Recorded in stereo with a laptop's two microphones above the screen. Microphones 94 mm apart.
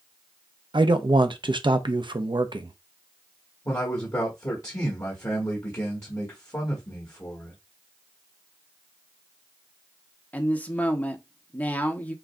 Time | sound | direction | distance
0.7 | a man speaking | 60° right (ahead or behind) | 0.6 m
3.6 | a man speaking | 35° left (ahead or behind) | 1.4 m
10.3 | a woman speaking | 15° left (ahead or behind) | 0.9 m